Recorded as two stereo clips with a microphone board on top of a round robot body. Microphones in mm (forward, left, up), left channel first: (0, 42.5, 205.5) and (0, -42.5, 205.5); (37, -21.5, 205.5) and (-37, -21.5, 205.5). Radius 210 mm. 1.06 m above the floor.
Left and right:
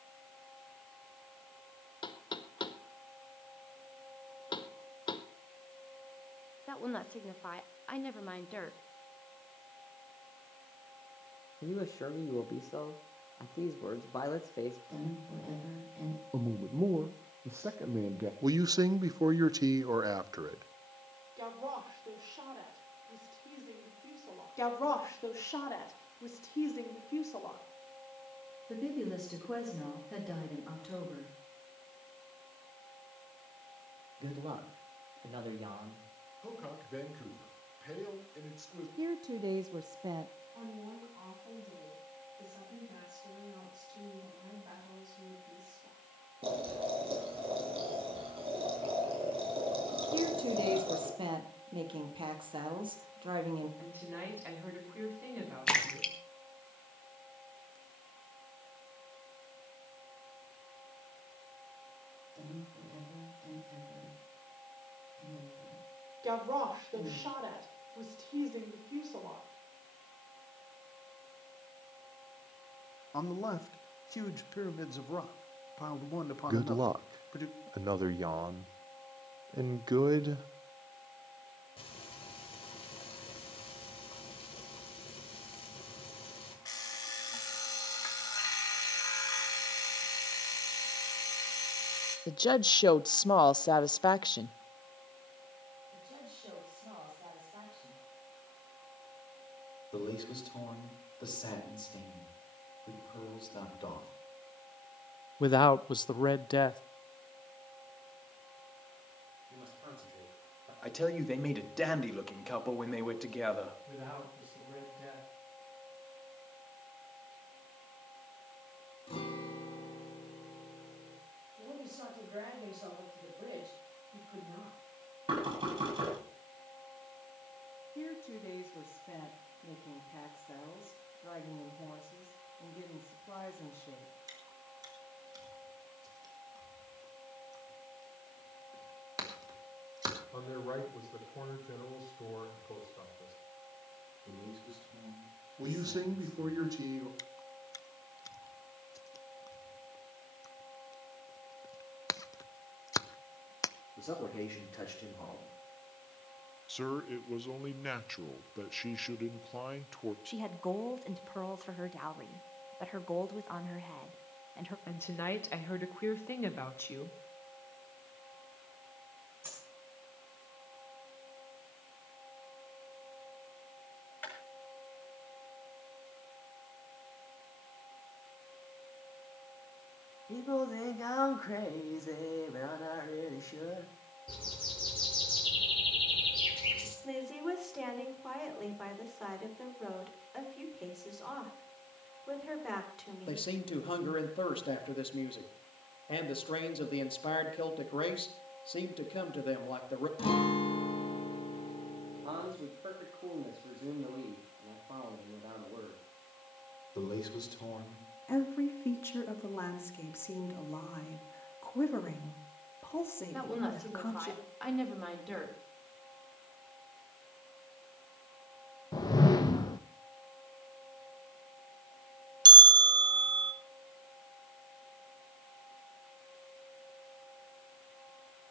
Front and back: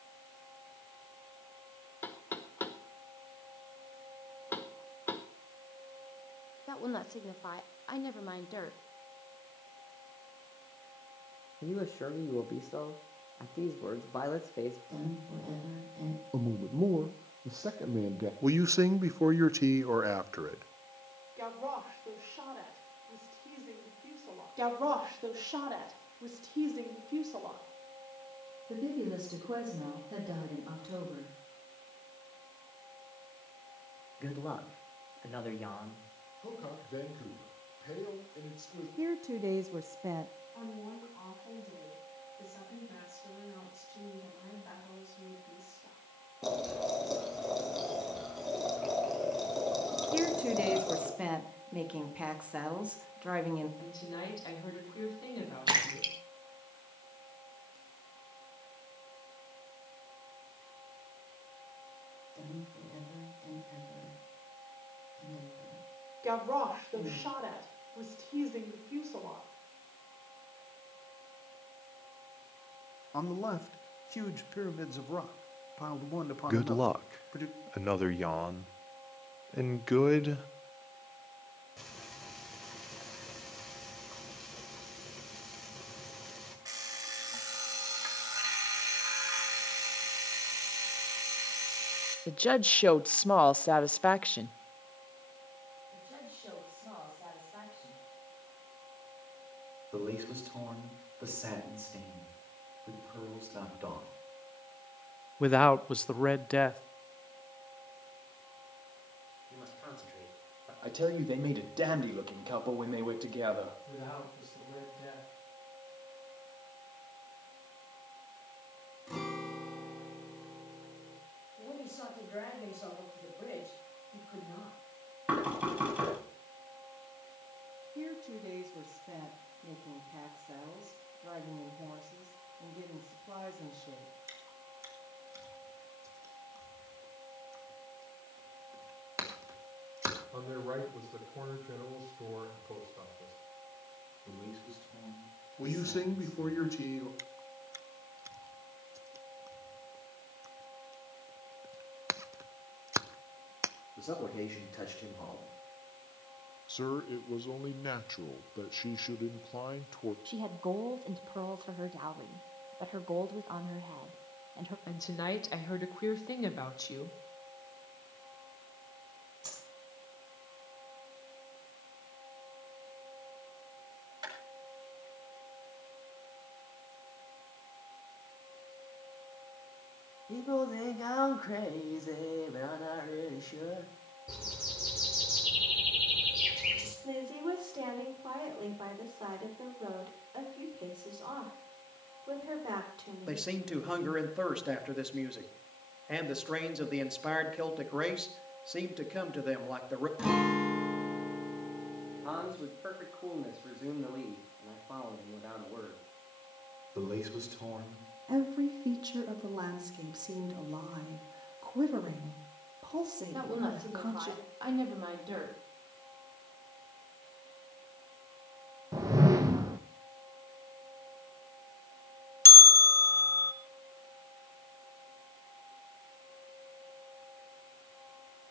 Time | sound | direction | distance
2.0 | knocking | 60° left | 1.0 m
6.7 | a woman speaking | 15° left | 1.2 m
11.6 | a man speaking | 40° left | 1.2 m
14.9 | a woman speaking | 160° right | 5.5 m
16.3 | a man speaking | 145° right | 1.2 m
18.4 | a man speaking | 135° right | 0.7 m
21.4 | a woman speaking | 130° right | 3.5 m
24.6 | a woman speaking | 145° left | 3 m
28.7 | a woman speaking | straight behind | 4.5 m
34.2 | a man speaking | 70° right | 2.5 m
36.4 | a man speaking | straight ahead | 5 m
39.0 | a woman speaking | 135° right | 0.6 m
40.5 | a woman speaking | 55° right | 8 m
46.4 | boiling | 95° right | 3 m
50.1 | a woman speaking | 110° right | 2.5 m
53.8 | a woman speaking | 25° right | 8.5 m
55.7 | a splash | 170° left | 2 m
62.4 | a woman speaking | 45° right | 5.5 m
66.2 | a woman speaking | 130° right | 4.5 m
73.1 | a man speaking | 45° left | 1.4 m
76.5 | a man speaking | 95° right | 0.7 m
81.8 | frying | 90° left | 2 m
86.7 | an alarm clock | 140° left | 1.7 m
92.3 | a woman speaking | 70° left | 0.5 m
95.9 | a woman speaking | 115° right | 8 m
99.9 | a man speaking | 120° left | 5 m
105.4 | a man speaking | 70° left | 0.5 m
109.5 | a man speaking | 100° right | 4.5 m
110.8 | a man speaking | straight behind | 2.0 m
113.9 | a man speaking | 20° right | 9.5 m
119.1 | a guitar | 90° left | 3.5 m
121.6 | a woman speaking | 55° right | 6.5 m
125.3 | knocking | 110° right | 9.5 m
128.0 | a woman speaking | 155° left | 2.5 m
134.3 | chewing | 135° right | 3.5 m
140.3 | a man speaking | 145° left | 6.5 m
144.2 | a man speaking | 80° right | 9 m
145.6 | a man speaking | 45° right | 3 m
147.2 | chewing | 135° left | 0.6 m
154.0 | a man speaking | 25° left | 3 m
156.7 | a man speaking | straight ahead | 0.9 m
160.2 | a woman speaking | straight behind | 1.0 m
164.9 | a woman speaking | 30° left | 1.8 m
169.4 | a dropped coin | 155° right | 5.5 m
174.2 | a clap | 160° left | 6.5 m
180.3 | singing | 35° left | 1.4 m
184.3 | a bird | 100° left | 0.8 m
187.0 | a woman speaking | straight behind | 4 m
193.3 | a man speaking | 95° left | 2 m
200.2 | a guitar | 100° left | 1.5 m
202.2 | a man speaking | 105° right | 2.5 m
206.9 | a man speaking | 130° left | 4 m
208.3 | a woman speaking | 155° left | 2 m
213.3 | a woman speaking | straight behind | 4.5 m
218.9 | a whoosh | 135° left | 0.6 m
222.4 | a bell | 55° right | 1.0 m